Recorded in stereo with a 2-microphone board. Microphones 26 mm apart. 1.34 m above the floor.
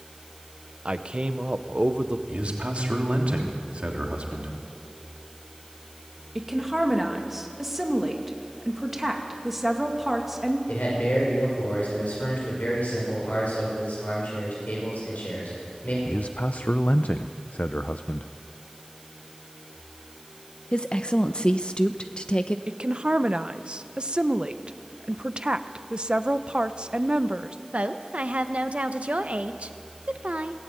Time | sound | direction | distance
0.8 | a man speaking | 45° right (ahead or behind) | 1.0 m
2.3 | a man speaking | 60° right (ahead or behind) | 3 m
6.3 | a woman speaking | 5° right (ahead or behind) | 2 m
10.7 | a man speaking | 85° left | 6 m
16.1 | a man speaking | 80° left | 0.6 m
20.7 | a woman speaking | 35° left (ahead or behind) | 0.7 m
22.7 | a woman speaking | 35° right (ahead or behind) | 0.8 m
27.7 | a woman speaking | 65° right (ahead or behind) | 1.1 m